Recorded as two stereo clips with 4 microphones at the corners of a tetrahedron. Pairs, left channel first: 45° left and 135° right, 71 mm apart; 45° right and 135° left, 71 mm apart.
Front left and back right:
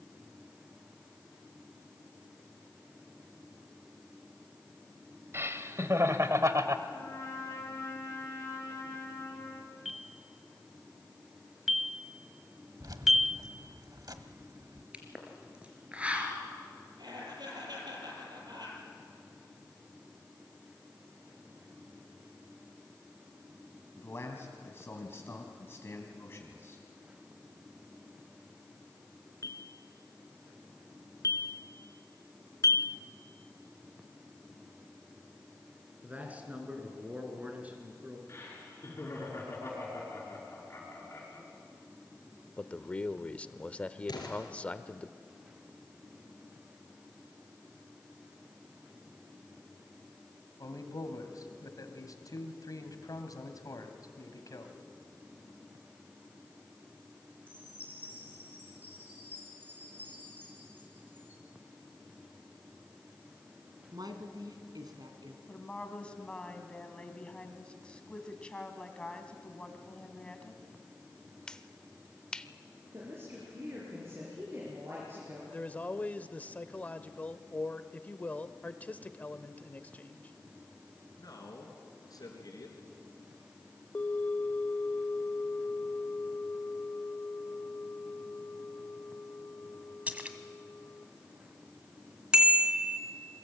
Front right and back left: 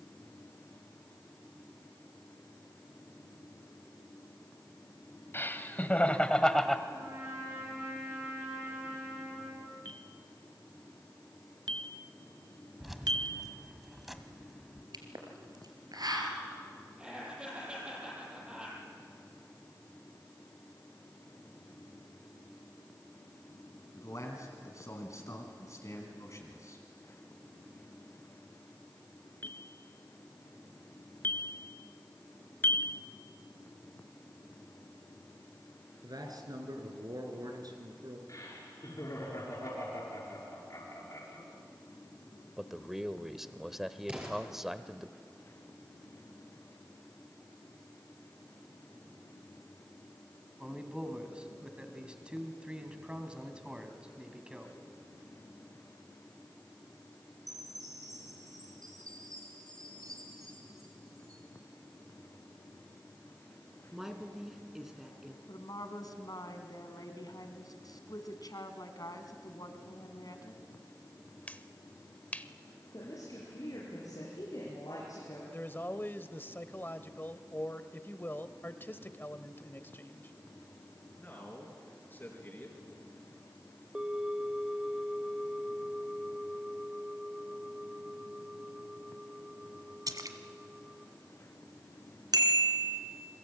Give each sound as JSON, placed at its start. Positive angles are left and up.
{"t": 5.3, "sound": "laughter", "azimuth_deg": -95, "distance_m": 1.8}
{"t": 6.9, "sound": "a trumpet", "azimuth_deg": 90, "distance_m": 6.0}
{"t": 9.8, "sound": "a bell", "azimuth_deg": 140, "distance_m": 0.7}
{"t": 12.8, "sound": "keys jangling", "azimuth_deg": -140, "distance_m": 1.3}
{"t": 14.9, "sound": "a pop", "azimuth_deg": 155, "distance_m": 3.0}
{"t": 17.0, "sound": "laughter", "azimuth_deg": -150, "distance_m": 8.0}
{"t": 24.0, "sound": "a man speaking", "azimuth_deg": -10, "distance_m": 3.0}
{"t": 29.4, "sound": "a bell", "azimuth_deg": 15, "distance_m": 0.7}
{"t": 36.0, "sound": "a man speaking", "azimuth_deg": 155, "distance_m": 4.0}
{"t": 38.3, "sound": "laughter", "azimuth_deg": -10, "distance_m": 5.5}
{"t": 42.6, "sound": "a man speaking", "azimuth_deg": 60, "distance_m": 0.9}
{"t": 44.1, "sound": "an explosion", "azimuth_deg": 60, "distance_m": 5.0}
{"t": 50.6, "sound": "a man speaking", "azimuth_deg": 60, "distance_m": 2.5}
{"t": 57.5, "sound": "a chime", "azimuth_deg": 165, "distance_m": 5.0}
{"t": 63.9, "sound": "a woman speaking", "azimuth_deg": -140, "distance_m": 3.0}
{"t": 65.5, "sound": "a woman speaking", "azimuth_deg": -30, "distance_m": 2.5}
{"t": 71.5, "sound": "a finger snap", "azimuth_deg": -20, "distance_m": 0.8}
{"t": 72.9, "sound": "a woman speaking", "azimuth_deg": -80, "distance_m": 7.0}
{"t": 75.5, "sound": "a man speaking", "azimuth_deg": -10, "distance_m": 1.1}
{"t": 81.2, "sound": "a man speaking", "azimuth_deg": 15, "distance_m": 4.5}
{"t": 83.9, "sound": "a bell", "azimuth_deg": 75, "distance_m": 0.8}
{"t": 90.1, "sound": "a splash", "azimuth_deg": 155, "distance_m": 1.6}
{"t": 92.3, "sound": "a bicycle bell", "azimuth_deg": 150, "distance_m": 2.5}